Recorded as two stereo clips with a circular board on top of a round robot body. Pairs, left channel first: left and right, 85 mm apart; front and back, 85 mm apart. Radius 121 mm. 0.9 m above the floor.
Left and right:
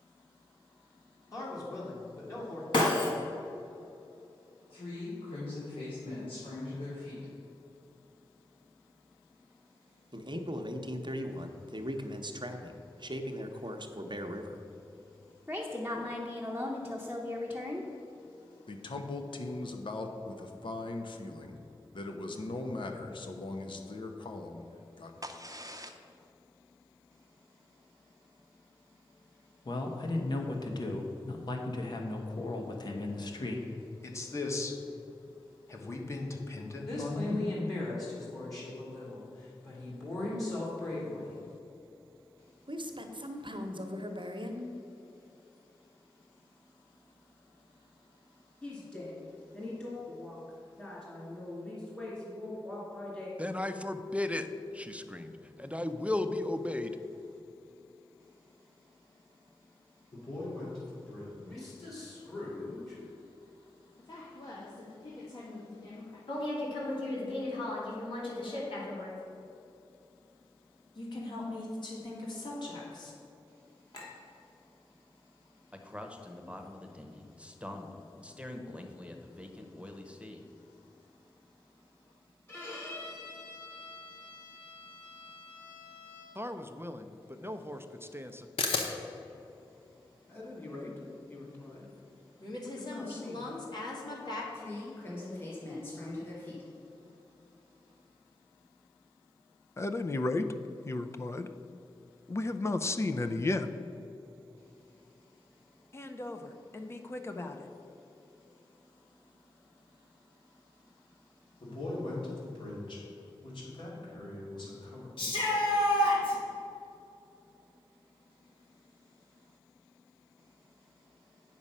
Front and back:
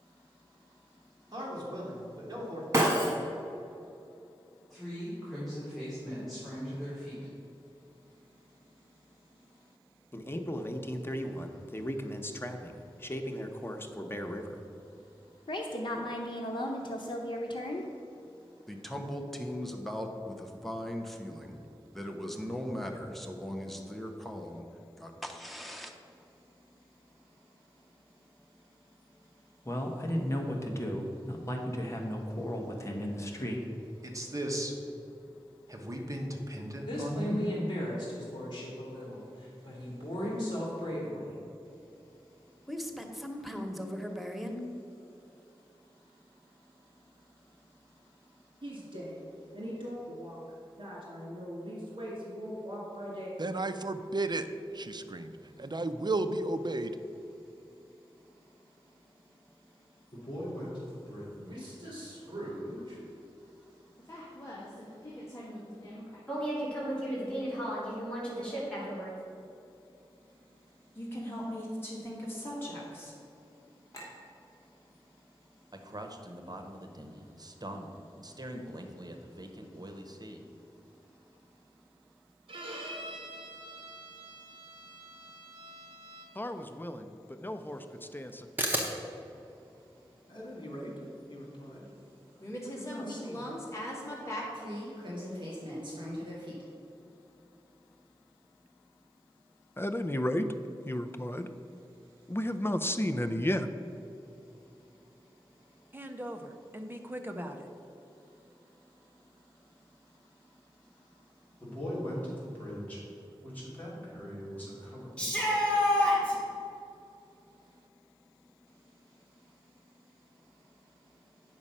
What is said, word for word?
Thar was willing, but no more. Three crimson-faced men sprang to their feet. In April of eighteen thirty-one, they recommenced traveling, shaping their course for Bear River. Grace did not mind being alone until Sylvia returned. The tumbled teams about with a fine feeling that it was no matter so long as their column got... Well, I didn't know what to do, not liking to have no quarrel with him in the street. It's this. Have we been dependent This on him? This plainly embarrassed his lordship a little, but he bore himself bravely. We've spent some pounds over her burying. He's dead, and he don't walk. That I know. These ways he won't walk by day. Then I forbid it, she screamed, and I will be obeyed. The boy went to the bridge. Mister Scrooge? The fact was that the pickets had moved to Democrat. Only I could come with you to the painted hall and give him lunch at the ship afterward. You can help me to think of subjects. I crouched in the bottom of the dinghy, stunned and staring blankly at the vacant, oily sea. Thar was willing, but no horse could stand so. At any rate, he replied. Rheumatism, weak lungs, asthma, back pain, crimson-faced men sprang to their feet. At any rate, he replied, we have not seen any yet. Hand over, and be quick about it. The boy went to the bridge, which at that period was a covered. Shit!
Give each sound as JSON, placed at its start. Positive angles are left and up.
{"t": 1.3, "sound": "a man speaking", "azimuth_deg": 140, "distance_m": 2.0}
{"t": 2.7, "sound": "breaking glass", "azimuth_deg": 125, "distance_m": 1.4}
{"t": 4.7, "sound": "a woman speaking", "azimuth_deg": 90, "distance_m": 2.5}
{"t": 10.1, "sound": "a man speaking", "azimuth_deg": -60, "distance_m": 0.8}
{"t": 15.5, "sound": "a woman speaking", "azimuth_deg": -15, "distance_m": 0.8}
{"t": 18.7, "sound": "a man speaking", "azimuth_deg": 90, "distance_m": 1.0}
{"t": 25.2, "sound": "a crack", "azimuth_deg": -90, "distance_m": 0.8}
{"t": 29.6, "sound": "a man speaking", "azimuth_deg": 55, "distance_m": 1.2}
{"t": 34.0, "sound": "a man speaking", "azimuth_deg": 140, "distance_m": 1.4}
{"t": 36.9, "sound": "a woman speaking", "azimuth_deg": 40, "distance_m": 2.0}
{"t": 42.7, "sound": "a woman speaking", "azimuth_deg": -90, "distance_m": 1.0}
{"t": 48.6, "sound": "a woman speaking", "azimuth_deg": 160, "distance_m": 2.5}
{"t": 53.4, "sound": "a man speaking", "azimuth_deg": -165, "distance_m": 0.5}
{"t": 60.1, "sound": "a man speaking", "azimuth_deg": 50, "distance_m": 3.0}
{"t": 61.4, "sound": "a man speaking", "azimuth_deg": 140, "distance_m": 2.5}
{"t": 64.0, "sound": "a woman speaking", "azimuth_deg": 55, "distance_m": 1.9}
{"t": 66.3, "sound": "a woman speaking", "azimuth_deg": 80, "distance_m": 3.0}
{"t": 71.0, "sound": "a woman speaking", "azimuth_deg": 65, "distance_m": 2.5}
{"t": 73.9, "sound": "a clink", "azimuth_deg": 50, "distance_m": 2.5}
{"t": 75.7, "sound": "a man speaking", "azimuth_deg": -165, "distance_m": 1.0}
{"t": 82.5, "sound": "a violin", "azimuth_deg": 155, "distance_m": 1.4}
{"t": 86.3, "sound": "a man speaking", "azimuth_deg": -50, "distance_m": 0.7}
{"t": 88.6, "sound": "a camera shutter", "azimuth_deg": 110, "distance_m": 0.5}
{"t": 90.3, "sound": "a man speaking", "azimuth_deg": 30, "distance_m": 2.5}
{"t": 92.4, "sound": "a woman speaking", "azimuth_deg": 55, "distance_m": 2.0}
{"t": 94.5, "sound": "a woman speaking", "azimuth_deg": 150, "distance_m": 3.5}
{"t": 99.8, "sound": "a man speaking", "azimuth_deg": 50, "distance_m": 0.6}
{"t": 105.9, "sound": "a woman speaking", "azimuth_deg": 130, "distance_m": 0.9}
{"t": 111.6, "sound": "a man speaking", "azimuth_deg": 70, "distance_m": 3.5}
{"t": 115.2, "sound": "a shout", "azimuth_deg": 80, "distance_m": 2.5}